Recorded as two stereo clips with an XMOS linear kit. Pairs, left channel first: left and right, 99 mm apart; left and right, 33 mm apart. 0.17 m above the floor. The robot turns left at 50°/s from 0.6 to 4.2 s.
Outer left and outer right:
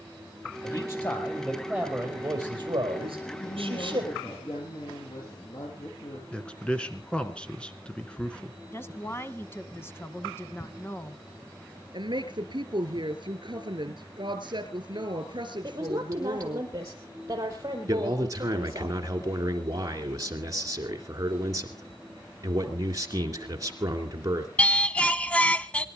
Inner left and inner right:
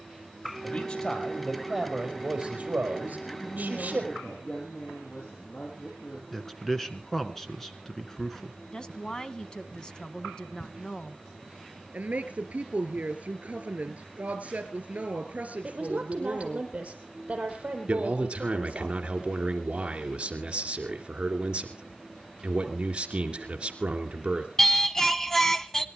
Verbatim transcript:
Each time the camera and voices rose, she shifted. The expedition promises to be fruitful. Just why he took this trouble he did not know. And make the people here through covenant God set with Noah precedent. It was not to Mount Olympus that our friend. Yet all the time I cannot help wondering why it was so necessary for her to win something, and what new schemes could have sprung to birth.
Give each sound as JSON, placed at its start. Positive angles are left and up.
{"t": 0.6, "sound": "a man speaking", "azimuth_deg": 40, "distance_m": 5.5}
{"t": 3.4, "sound": "a woman speaking", "azimuth_deg": 110, "distance_m": 7.5}
{"t": 6.3, "sound": "a man speaking", "side_deg": 10, "distance_m": 1.8}
{"t": 8.7, "sound": "a woman speaking", "side_deg": 25, "distance_m": 1.2}
{"t": 11.9, "sound": "a woman speaking", "side_deg": -55, "distance_m": 3.5}
{"t": 15.6, "sound": "a woman speaking", "side_deg": -40, "distance_m": 5.5}
{"t": 17.9, "sound": "a man speaking", "side_deg": -35, "distance_m": 2.5}
{"t": 24.6, "sound": "singing", "side_deg": 15, "distance_m": 0.7}